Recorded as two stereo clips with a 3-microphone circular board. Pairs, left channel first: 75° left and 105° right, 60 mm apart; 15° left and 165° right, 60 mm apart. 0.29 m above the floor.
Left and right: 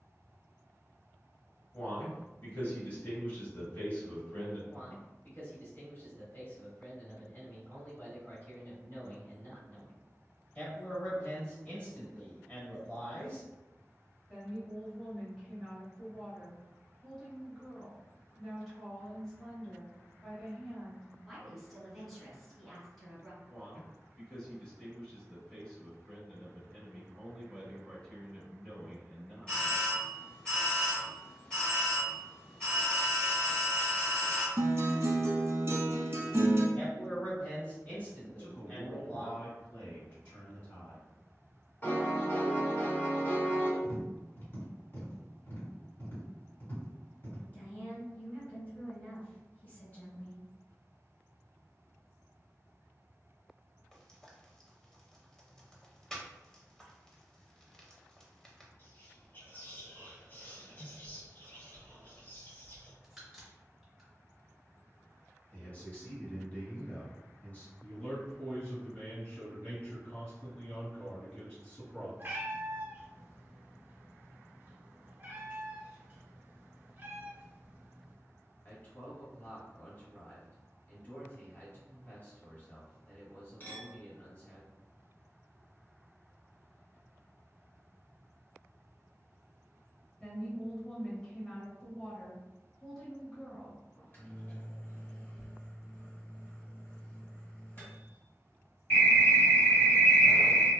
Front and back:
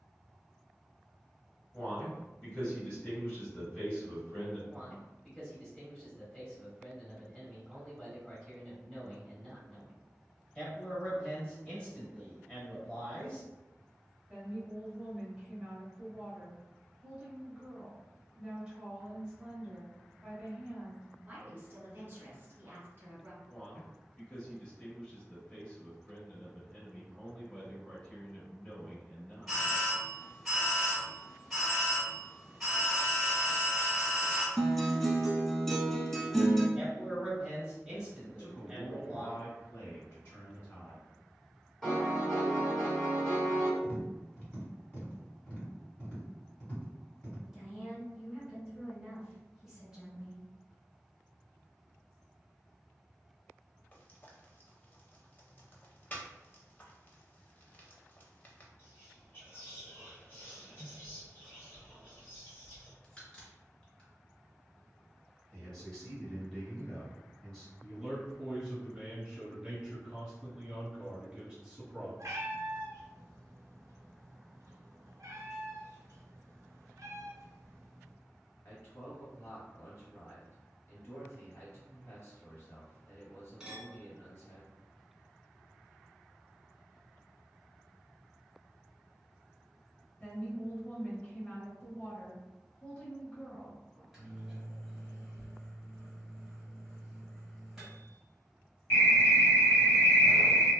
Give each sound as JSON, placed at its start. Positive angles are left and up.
{"t": 1.7, "sound": "a man speaking", "azimuth_deg": 80, "distance_m": 1.8}
{"t": 4.7, "sound": "a man speaking", "azimuth_deg": 80, "distance_m": 1.4}
{"t": 10.6, "sound": "a man speaking", "azimuth_deg": 50, "distance_m": 1.3}
{"t": 14.3, "sound": "a woman speaking", "azimuth_deg": 150, "distance_m": 1.4}
{"t": 21.2, "sound": "a woman speaking", "azimuth_deg": 160, "distance_m": 1.2}
{"t": 23.5, "sound": "a man speaking", "azimuth_deg": 45, "distance_m": 1.0}
{"t": 29.5, "sound": "a doorbell", "azimuth_deg": 125, "distance_m": 1.3}
{"t": 34.6, "sound": "a guitar", "azimuth_deg": -65, "distance_m": 0.6}
{"t": 36.8, "sound": "a man speaking", "azimuth_deg": 120, "distance_m": 1.9}
{"t": 38.3, "sound": "a man speaking", "azimuth_deg": 55, "distance_m": 1.3}
{"t": 41.8, "sound": "a piano", "azimuth_deg": 95, "distance_m": 1.3}
{"t": 43.8, "sound": "tapping", "azimuth_deg": 60, "distance_m": 1.8}
{"t": 47.5, "sound": "a woman speaking", "azimuth_deg": 115, "distance_m": 1.9}
{"t": 53.9, "sound": "frying", "azimuth_deg": 5, "distance_m": 0.6}
{"t": 58.8, "sound": "whispering", "azimuth_deg": 45, "distance_m": 1.9}
{"t": 63.0, "sound": "a crack", "azimuth_deg": -20, "distance_m": 0.8}
{"t": 65.5, "sound": "a man speaking", "azimuth_deg": 90, "distance_m": 1.7}
{"t": 67.8, "sound": "a man speaking", "azimuth_deg": 130, "distance_m": 1.7}
{"t": 72.2, "sound": "a cat meowing", "azimuth_deg": -160, "distance_m": 0.7}
{"t": 78.7, "sound": "a man speaking", "azimuth_deg": 30, "distance_m": 1.3}
{"t": 83.6, "sound": "a clink", "azimuth_deg": 115, "distance_m": 1.5}
{"t": 90.2, "sound": "a woman speaking", "azimuth_deg": 20, "distance_m": 1.1}
{"t": 94.0, "sound": "a microwave", "azimuth_deg": 115, "distance_m": 1.0}
{"t": 98.9, "sound": "an alarm", "azimuth_deg": 35, "distance_m": 1.7}